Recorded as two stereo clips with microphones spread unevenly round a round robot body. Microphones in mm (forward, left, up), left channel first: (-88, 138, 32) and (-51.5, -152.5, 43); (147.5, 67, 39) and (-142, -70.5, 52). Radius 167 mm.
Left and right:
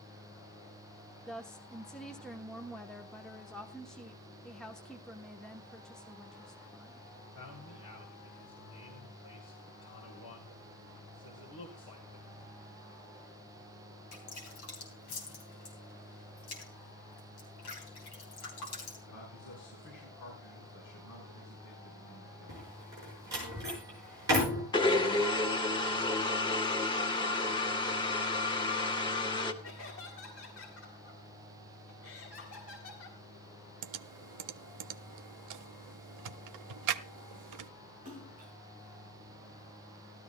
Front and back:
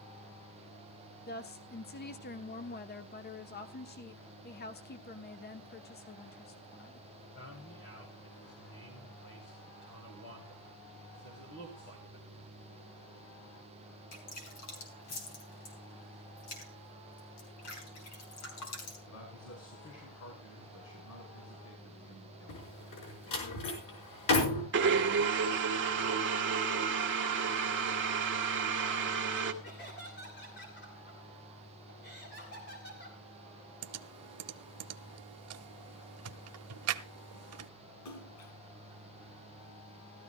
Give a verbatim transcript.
Thus, in cities during warm weather, butter is often cheap. A housekeeper may then purchase a winter supply. Found me out at this main place in Tonawanda. Says it looks like it. Bible says sufficient carpenters that should not have hesitated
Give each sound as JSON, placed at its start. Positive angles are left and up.
{"t": 1.3, "sound": "a woman speaking", "azimuth_deg": 15, "distance_m": 1.0}
{"t": 7.3, "sound": "a man speaking", "azimuth_deg": 80, "distance_m": 3.0}
{"t": 14.1, "sound": "dripping", "azimuth_deg": 65, "distance_m": 3.5}
{"t": 19.1, "sound": "a man speaking", "azimuth_deg": 65, "distance_m": 5.0}
{"t": 22.5, "sound": "a door slam", "azimuth_deg": -5, "distance_m": 5.5}
{"t": 24.7, "sound": "a blender", "azimuth_deg": 165, "distance_m": 1.9}
{"t": 29.6, "sound": "laughter", "azimuth_deg": 75, "distance_m": 2.5}
{"t": 33.8, "sound": "typing on a keyboard", "azimuth_deg": -110, "distance_m": 0.6}
{"t": 38.0, "sound": "a splash", "azimuth_deg": -15, "distance_m": 2.5}